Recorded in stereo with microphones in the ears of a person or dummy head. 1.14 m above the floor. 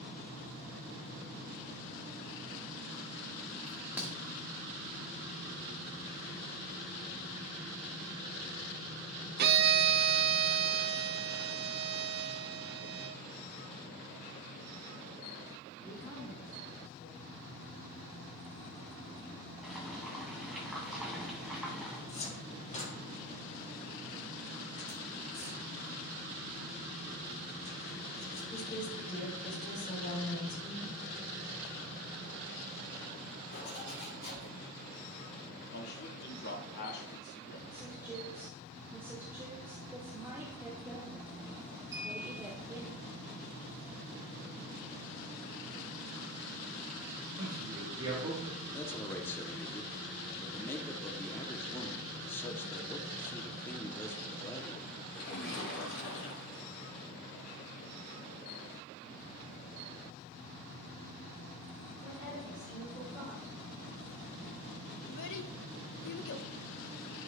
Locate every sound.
3.7 s a crack: 10° right (ahead or behind), 1.6 m
9.4 s a violin: 50° right (ahead or behind), 0.6 m
15.8 s a woman speaking: 5° left (ahead or behind), 2.5 m
19.6 s boiling: 5° right (ahead or behind), 1.9 m
22.1 s a cupboard door: 30° left (ahead or behind), 1.7 m
28.5 s a woman speaking: 40° left (ahead or behind), 3.5 m
33.5 s a zipper: 50° left (ahead or behind), 2.5 m
35.7 s a man speaking: 60° left (ahead or behind), 1.9 m
37.7 s a woman speaking: 15° right (ahead or behind), 1.1 m
41.9 s a clink: 20° right (ahead or behind), 2.0 m
47.4 s a man speaking: 30° right (ahead or behind), 1.6 m
48.7 s a man speaking: 15° left (ahead or behind), 0.6 m
55.1 s a splash: 80° left, 1.7 m
62.0 s a woman speaking: 25° right (ahead or behind), 4 m
65.0 s a child speaking: 65° left (ahead or behind), 0.7 m